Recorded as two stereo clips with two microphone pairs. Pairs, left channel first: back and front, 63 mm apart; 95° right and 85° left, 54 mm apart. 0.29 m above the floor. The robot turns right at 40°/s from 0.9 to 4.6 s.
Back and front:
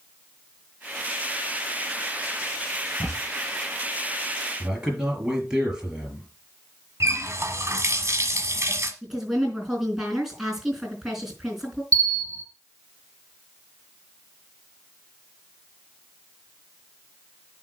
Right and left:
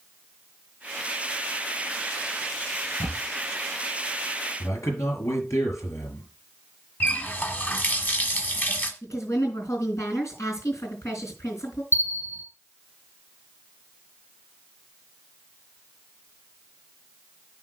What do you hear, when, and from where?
3.0 s a camera shutter: 115° right, 5 m; by 3.1 s 110° right, 5 m
4.6 s a man speaking: 80° right, 4.5 m
7.0 s a running tap: 40° right, 1.3 m
9.0 s a woman speaking: 85° right, 4 m
11.9 s a bell: 120° right, 2 m